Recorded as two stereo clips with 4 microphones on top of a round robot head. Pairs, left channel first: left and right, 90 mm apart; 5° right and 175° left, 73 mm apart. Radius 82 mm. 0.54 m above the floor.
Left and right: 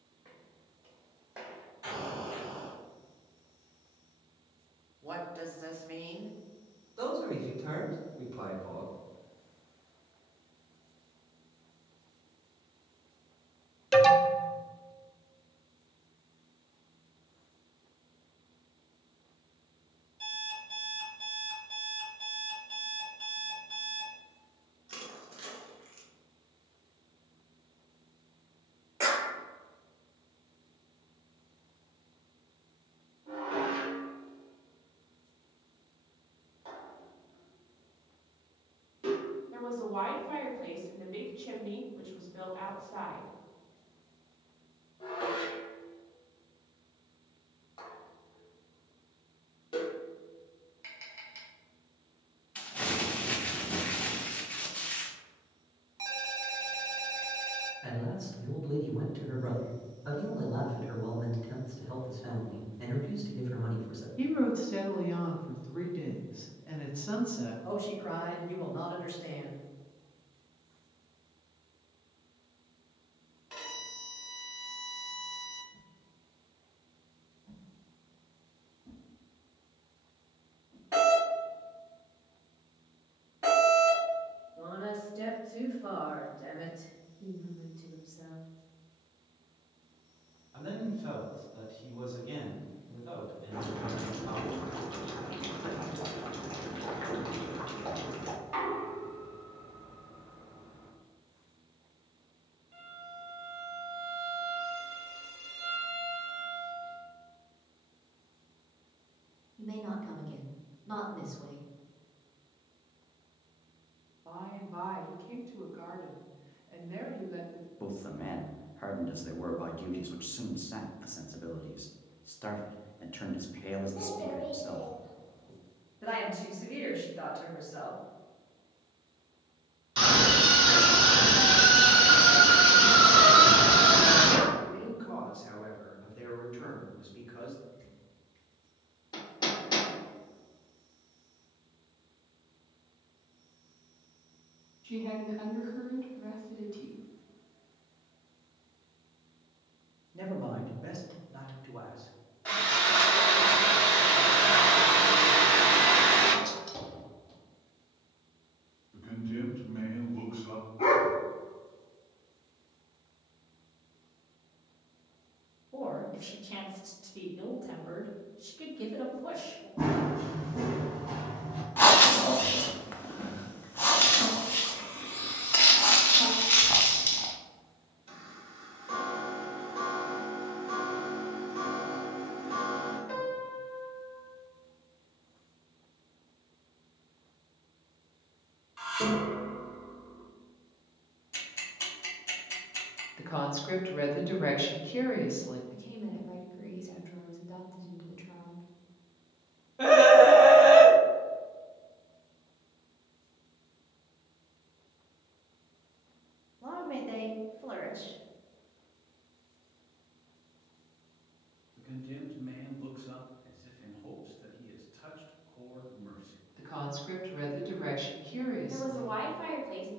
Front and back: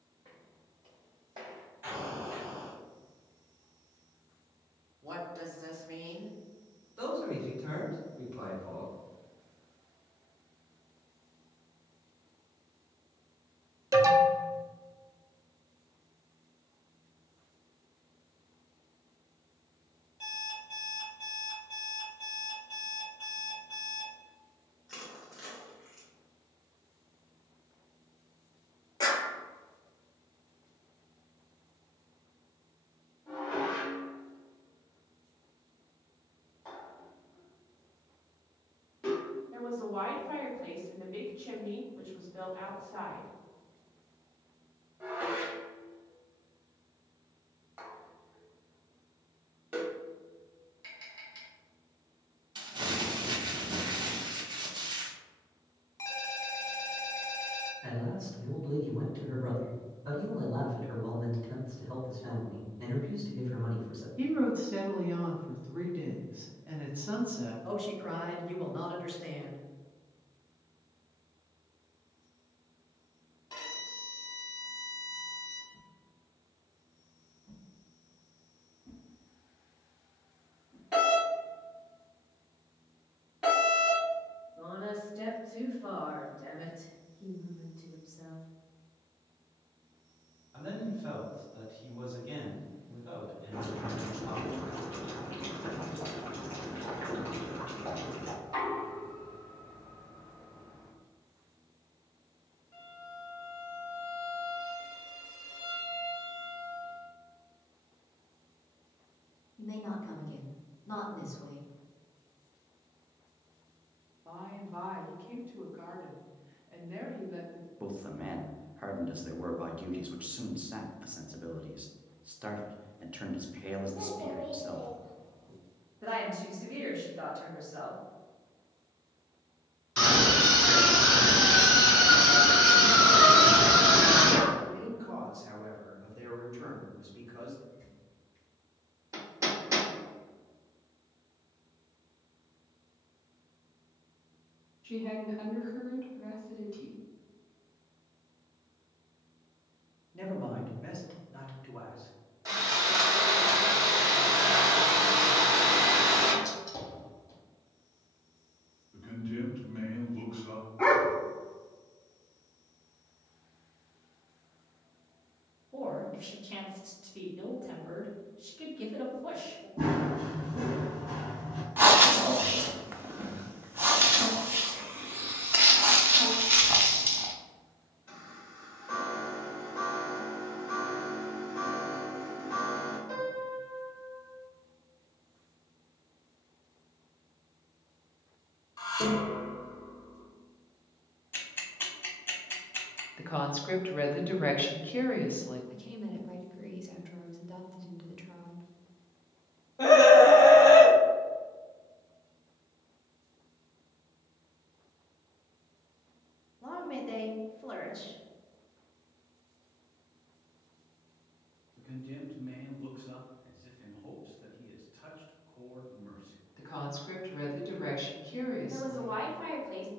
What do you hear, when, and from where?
0.2 s footsteps: 135° right, 1.5 m; by 1.7 s 175° right, 1.6 m
1.8 s an explosion: 130° right, 1.8 m
5.0 s a woman speaking: 150° right, 1.1 m
7.0 s a man speaking: 115° right, 1.7 m
13.9 s an alarm: 175° left, 0.5 m
20.2 s an alarm clock: 100° right, 1.6 m
24.9 s crushing: 95° right, 0.9 m
29.0 s a clap: 30° right, 1.1 m
33.3 s dishes clattering: 85° right, 1.2 m
39.5 s a woman speaking: 130° right, 1.6 m
45.0 s dishes clattering: 115° left, 0.8 m
50.8 s tapping: 150° right, 1.0 m
52.5 s crumpling: 165° left, 0.6 m
56.0 s a ringtone: 45° right, 0.7 m
57.8 s a man speaking: 145° right, 1.7 m
64.2 s a woman speaking: 150° left, 0.6 m
67.6 s a man speaking: 95° left, 1.2 m
73.5 s a violin: straight ahead, 0.9 m
75.7 s a whoosh: 135° right, 1.1 m
80.9 s a doorbell: 115° right, 1.9 m
84.6 s a woman speaking: 105° right, 1.5 m
90.5 s a man speaking: 120° right, 1.8 m
93.5 s boiling: 125° right, 1.0 m
98.4 s knocking: 155° right, 1.7 m
102.7 s a violin: 75° right, 0.5 m
109.6 s a woman speaking: straight ahead, 1.3 m
114.2 s a woman speaking: 130° right, 0.8 m
117.8 s a man speaking: 130° left, 0.7 m
124.0 s a child speaking: 175° right, 1.3 m
126.0 s a woman speaking: 160° left, 1.0 m
130.0 s a scream: 80° right, 1.9 m
134.6 s a man speaking: 165° left, 1.4 m
137.7 s a squeak: 125° right, 1.3 m
139.1 s hammering: 130° left, 0.8 m
144.8 s a woman speaking: 80° right, 1.9 m
150.1 s a man speaking: 70° right, 1.0 m
152.4 s sawing: 160° left, 1.2 m
156.4 s a gunshot: 10° left, 0.9 m
158.9 s a man speaking: 100° right, 1.4 m
160.8 s a dog barking: 75° left, 0.5 m
165.7 s a woman speaking: 110° right, 1.4 m
169.8 s running footsteps: 165° right, 1.9 m; by 171.6 s 90° right, 1.5 m
171.8 s breathing: 140° left, 0.6 m
178.1 s a chime: 75° right, 0.9 m
183.1 s a piano: 170° left, 1.0 m
188.8 s dishes clattering: straight ahead, 0.7 m
191.3 s ticking: 45° left, 0.8 m
193.2 s a woman speaking: 45° left, 0.7 m
195.7 s a woman speaking: 100° left, 0.7 m
199.8 s a scream: 10° right, 0.9 m
206.6 s a woman speaking: 70° right, 0.8 m
211.8 s a man speaking: 135° right, 1.2 m
216.6 s a woman speaking: 45° right, 1.3 m
218.7 s a woman speaking: 150° right, 2.0 m